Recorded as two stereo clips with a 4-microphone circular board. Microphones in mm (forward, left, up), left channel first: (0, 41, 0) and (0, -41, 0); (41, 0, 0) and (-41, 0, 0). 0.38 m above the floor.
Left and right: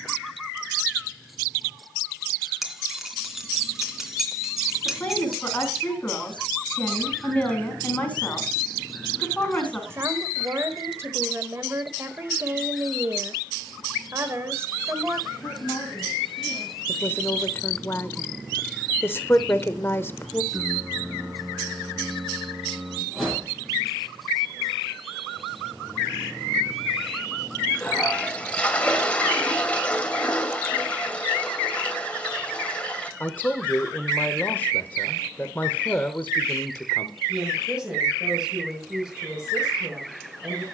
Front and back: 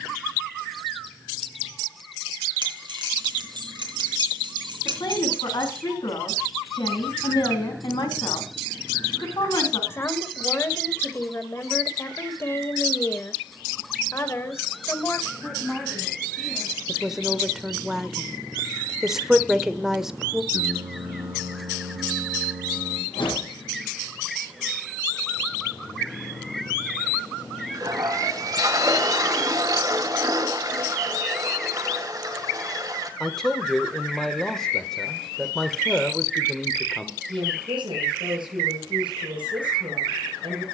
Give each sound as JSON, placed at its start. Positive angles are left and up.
{"t": 2.6, "sound": "keys jangling", "azimuth_deg": -175, "distance_m": 3.0}
{"t": 4.8, "sound": "a woman speaking", "azimuth_deg": 20, "distance_m": 4.0}
{"t": 9.9, "sound": "a woman speaking", "azimuth_deg": -45, "distance_m": 1.4}
{"t": 15.4, "sound": "a woman speaking", "azimuth_deg": 80, "distance_m": 2.5}
{"t": 16.9, "sound": "a woman speaking", "azimuth_deg": 105, "distance_m": 0.9}
{"t": 20.5, "sound": "singing", "azimuth_deg": -175, "distance_m": 7.0}
{"t": 23.1, "sound": "a whoosh", "azimuth_deg": 5, "distance_m": 8.5}
{"t": 27.7, "sound": "a toilet flushing", "azimuth_deg": 160, "distance_m": 1.8}
{"t": 33.2, "sound": "a man speaking", "azimuth_deg": 75, "distance_m": 1.0}
{"t": 37.3, "sound": "a woman speaking", "azimuth_deg": -170, "distance_m": 7.5}